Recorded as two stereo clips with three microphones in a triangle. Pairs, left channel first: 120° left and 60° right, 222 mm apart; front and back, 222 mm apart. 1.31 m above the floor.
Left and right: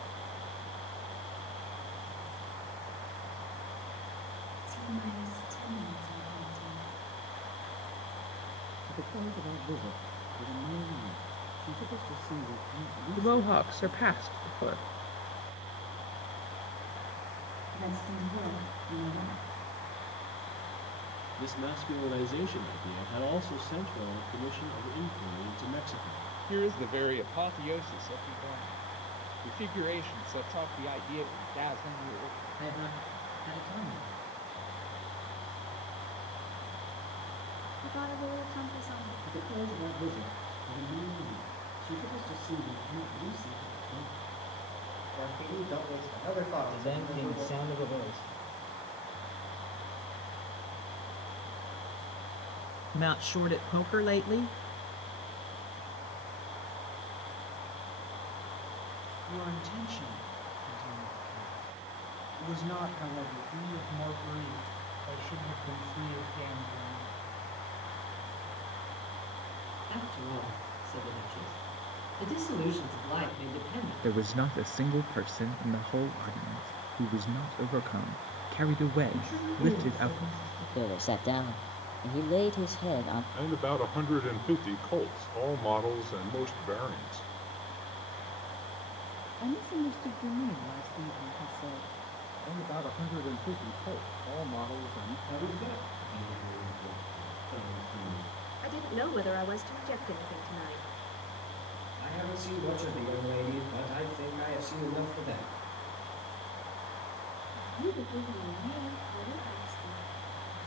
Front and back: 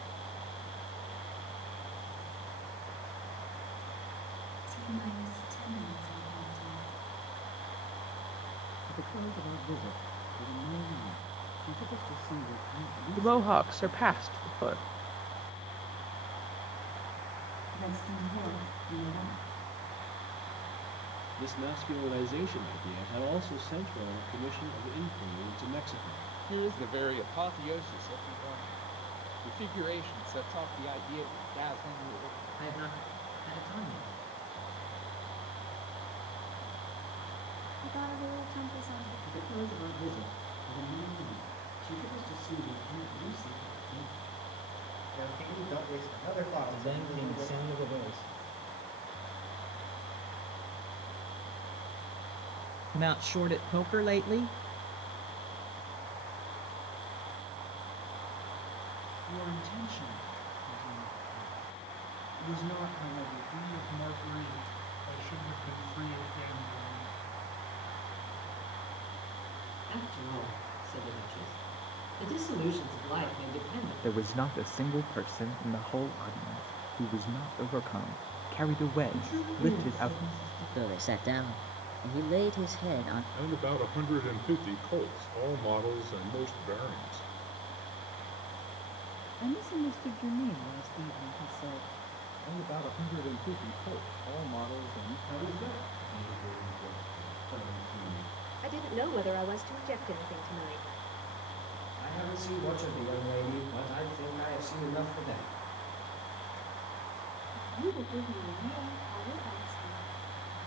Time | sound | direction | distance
4.7 | a woman speaking | 35° right | 4 m
8.9 | a woman speaking | 15° right | 0.8 m
13.2 | a woman speaking | 95° left | 0.6 m
17.7 | a woman speaking | 30° right | 4.5 m
21.4 | a man speaking | 140° left | 1.1 m
26.5 | a woman speaking | 120° right | 0.7 m
32.6 | a man speaking | 10° left | 8 m
37.8 | a woman speaking | 130° left | 2 m
39.2 | a woman speaking | 5° left | 9.5 m
45.1 | a man speaking | 50° left | 6.5 m
46.6 | a man speaking | 160° left | 2.5 m
52.9 | a man speaking | 135° left | 0.5 m
59.3 | a woman speaking | 30° left | 3.5 m
63.5 | a man speaking | straight ahead | 3.5 m
69.9 | a man speaking | 60° left | 9 m
74.0 | a man speaking | 75° right | 0.5 m
79.1 | a woman speaking | 35° left | 3.5 m
80.8 | a man speaking | straight behind | 0.6 m
83.3 | a man speaking | 155° right | 1.1 m
89.4 | a woman speaking | 55° left | 0.7 m
92.4 | a man speaking | 50° left | 1.0 m
95.3 | a man speaking | 75° left | 6 m
98.6 | a woman speaking | 125° left | 1.5 m
102.0 | a man speaking | 15° right | 8.5 m
107.5 | a woman speaking | 100° left | 2.5 m